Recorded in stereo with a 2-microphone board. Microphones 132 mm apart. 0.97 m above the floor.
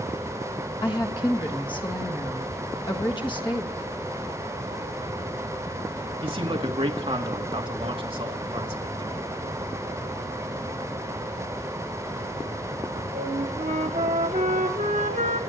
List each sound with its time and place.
0.8 s a woman speaking: 35° left (ahead or behind), 1.5 m
6.2 s a man speaking: 40° right (ahead or behind), 2 m
13.1 s a flute: 65° right (ahead or behind), 1.3 m